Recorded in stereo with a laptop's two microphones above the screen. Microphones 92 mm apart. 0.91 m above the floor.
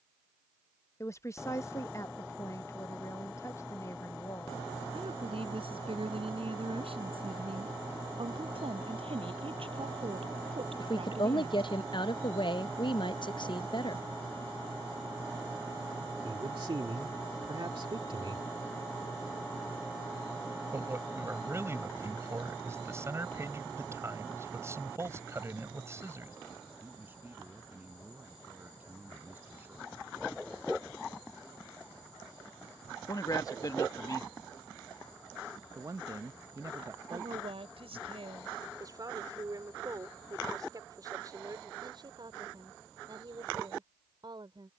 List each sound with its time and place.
1.0 s a woman speaking: 30° left (ahead or behind)
4.9 s a woman speaking: 70° right (ahead or behind)
8.2 s a woman speaking: 65° right (ahead or behind)
10.8 s a woman speaking: 55° left (ahead or behind)
16.2 s a man speaking: 60° right (ahead or behind)
20.7 s a man speaking: 30° right (ahead or behind)
26.8 s a man speaking: 20° right (ahead or behind)
33.1 s a man speaking: 40° left (ahead or behind)
35.8 s a man speaking: 35° right (ahead or behind)
37.1 s a woman speaking: 80° right
38.8 s a woman speaking: 40° right (ahead or behind)
41.8 s a woman speaking: 50° right (ahead or behind)